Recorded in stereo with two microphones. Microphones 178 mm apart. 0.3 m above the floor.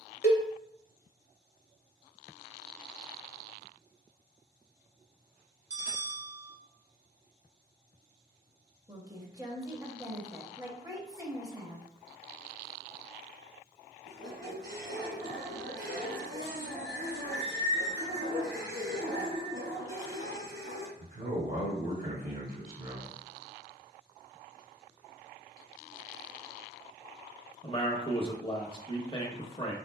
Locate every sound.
0.2 s a cowbell: 55° left (ahead or behind), 0.7 m
5.7 s a bell: 75° right (ahead or behind), 1.2 m
8.9 s a woman speaking: 20° right (ahead or behind), 1.0 m
14.1 s a squeak: 80° right, 1.2 m
21.0 s a man speaking: 50° right (ahead or behind), 1.9 m
27.6 s a man speaking: 30° left (ahead or behind), 0.9 m